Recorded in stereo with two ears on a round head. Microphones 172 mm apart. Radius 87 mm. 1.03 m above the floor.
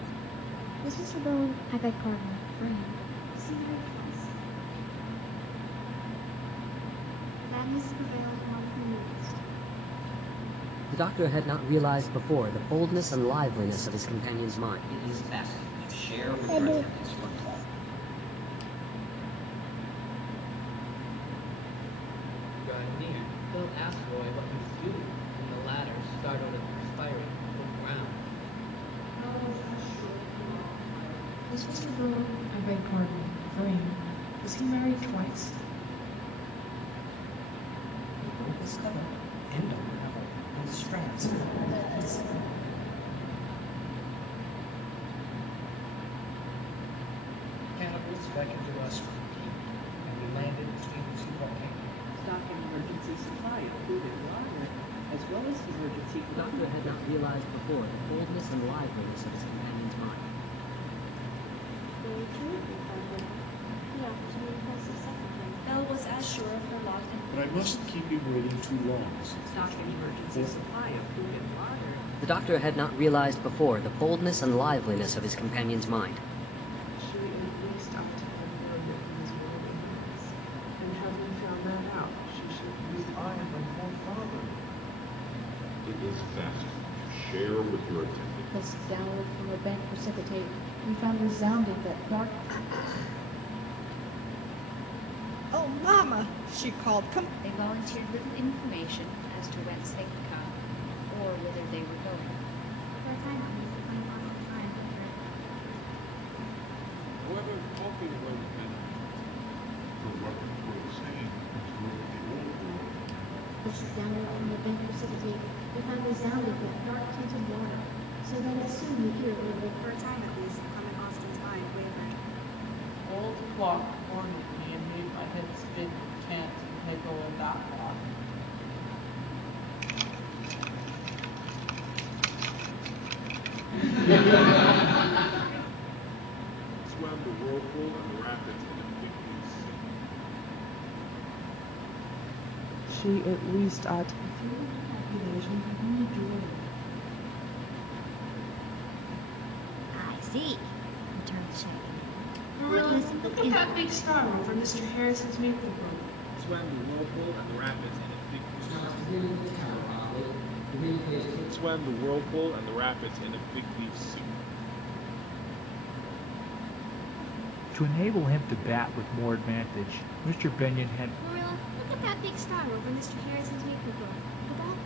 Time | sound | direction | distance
0.8 | a woman speaking | 30° right (ahead or behind) | 2.5 m
7.5 | a woman speaking | 80° right | 2 m
10.9 | a man speaking | 20° right (ahead or behind) | 0.8 m
14.9 | a man speaking | 5° right (ahead or behind) | 8.5 m
16.3 | a child speaking | 25° right (ahead or behind) | 1.8 m
22.7 | a man speaking | 35° left (ahead or behind) | 3 m
29.2 | a woman speaking | 70° left (ahead or behind) | 9.5 m
31.5 | a woman speaking | 60° left (ahead or behind) | 6 m
38.2 | a man speaking | 45° left (ahead or behind) | 5.5 m
41.2 | an explosion | 55° left (ahead or behind) | 1.3 m
47.8 | a man speaking | 35° left (ahead or behind) | 6 m
52.2 | a woman speaking | 55° right (ahead or behind) | 2.5 m
56.3 | a man speaking | 75° left (ahead or behind) | 1.2 m
62.0 | a woman speaking | 20° left (ahead or behind) | 3 m
65.7 | a woman speaking | 40° left (ahead or behind) | 2.5 m
67.3 | a man speaking | 45° left (ahead or behind) | 2.5 m
69.5 | a woman speaking | 80° left | 3.5 m
72.2 | a man speaking | 5° left (ahead or behind) | 1.2 m
77.0 | a woman speaking | 85° left | 4 m
82.8 | a man speaking | centre (ahead or behind) | 5 m
85.9 | a man speaking | 5° right (ahead or behind) | 4 m
88.5 | a woman speaking | 25° right (ahead or behind) | 1.9 m
92.5 | throat clearing | 80° left | 2.5 m
95.5 | a woman speaking | 35° right (ahead or behind) | 1.0 m
97.4 | a woman speaking | 45° left (ahead or behind) | 1.7 m
103.0 | a woman speaking | 65° right (ahead or behind) | 5.5 m
107.2 | a man speaking | 35° right (ahead or behind) | 2.5 m
110.0 | a man speaking | centre (ahead or behind) | 5.5 m
113.6 | a woman speaking | 20° right (ahead or behind) | 8.5 m
119.8 | a woman speaking | 75° right (ahead or behind) | 3.5 m
123.1 | a woman speaking | 30° left (ahead or behind) | 6 m
129.8 | keys jangling | 40° right (ahead or behind) | 0.8 m
133.7 | laughter | 55° left (ahead or behind) | 1.2 m
136.9 | a man speaking | 20° left (ahead or behind) | 2.5 m
142.9 | a woman speaking | 15° left (ahead or behind) | 0.7 m
144.2 | a woman speaking | 35° right (ahead or behind) | 6.5 m
149.9 | a woman speaking | 70° right (ahead or behind) | 1.3 m
152.6 | a woman speaking | 80° left | 5.5 m
156.4 | a man speaking | 65° right (ahead or behind) | 2 m
158.6 | a man speaking | 40° left (ahead or behind) | 9.5 m
161.5 | a man speaking | 25° right (ahead or behind) | 0.9 m
167.7 | a man speaking | 10° left (ahead or behind) | 0.8 m
171.2 | a woman speaking | 65° right (ahead or behind) | 1.1 m